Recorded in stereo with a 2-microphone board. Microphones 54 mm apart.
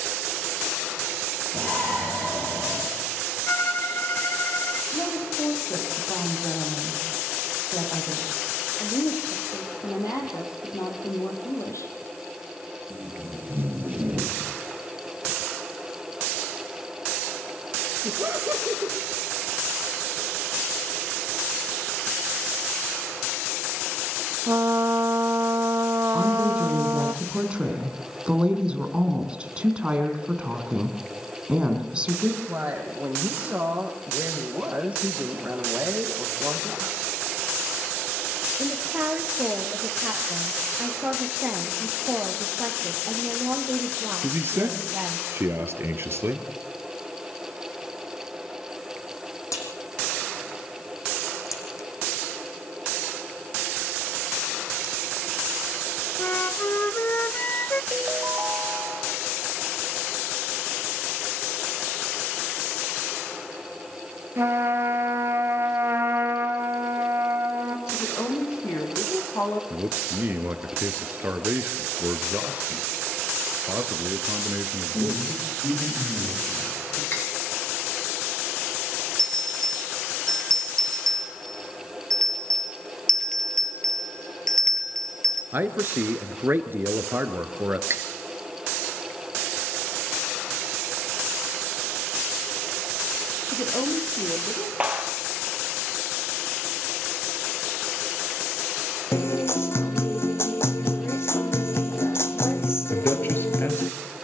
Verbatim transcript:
found um, that I was foolish. The magic could not have been more foolish. On their journey back to Portray, the ladies were almost too tired for talking. And Sir Dick... Why, when he saw where he was, he didn't run away or flunk out. In the cloudy fold of the platform, I saw the sand and coral reflected and the elongated glass. Is he sick? She asked anxiously. Looks to me like a case of starvation or exhaustion, possibly a combination of both. Even in the I foresee a great deal of hard work for it. If it only cleared little.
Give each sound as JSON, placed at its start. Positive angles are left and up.
{"t": 1.5, "sound": "a shout", "side_deg": 30, "distance_m": 3.0}
{"t": 3.5, "sound": "a violin", "side_deg": 50, "distance_m": 1.0}
{"t": 4.9, "sound": "a woman speaking", "side_deg": 65, "distance_m": 7.5}
{"t": 8.8, "sound": "a woman speaking", "side_deg": 65, "distance_m": 4.0}
{"t": 12.9, "sound": "tape being pulled", "side_deg": -45, "distance_m": 1.1}
{"t": 18.0, "sound": "laughter", "side_deg": -50, "distance_m": 2.5}
{"t": 24.5, "sound": "a trumpet", "side_deg": -60, "distance_m": 0.7}
{"t": 26.1, "sound": "a woman speaking", "side_deg": -15, "distance_m": 4.5}
{"t": 32.5, "sound": "a woman speaking", "side_deg": -25, "distance_m": 3.5}
{"t": 38.6, "sound": "a woman speaking", "side_deg": -20, "distance_m": 2.5}
{"t": 44.2, "sound": "a man speaking", "side_deg": -50, "distance_m": 1.9}
{"t": 49.5, "sound": "a crack", "side_deg": 75, "distance_m": 5.0}
{"t": 56.2, "sound": "a flute", "side_deg": 40, "distance_m": 0.5}
{"t": 57.9, "sound": "a ringtone", "side_deg": -20, "distance_m": 1.7}
{"t": 64.4, "sound": "a trumpet", "side_deg": -45, "distance_m": 2.5}
{"t": 67.9, "sound": "a woman speaking", "side_deg": 55, "distance_m": 5.0}
{"t": 69.7, "sound": "a man speaking", "side_deg": -40, "distance_m": 1.6}
{"t": 74.9, "sound": "a man speaking", "side_deg": 55, "distance_m": 7.5}
{"t": 77.1, "sound": "cutlery clinking", "side_deg": 50, "distance_m": 8.0}
{"t": 79.2, "sound": "a bell", "side_deg": 10, "distance_m": 2.0}
{"t": 85.5, "sound": "a man speaking", "side_deg": -40, "distance_m": 1.5}
{"t": 87.9, "sound": "cutlery clinking", "side_deg": -50, "distance_m": 1.0}
{"t": 93.5, "sound": "a woman speaking", "side_deg": 65, "distance_m": 3.0}
{"t": 94.8, "sound": "a clap", "side_deg": -20, "distance_m": 2.5}
{"t": 99.1, "sound": "a guitar", "side_deg": 50, "distance_m": 1.0}
{"t": 102.9, "sound": "a man speaking", "side_deg": 45, "distance_m": 2.5}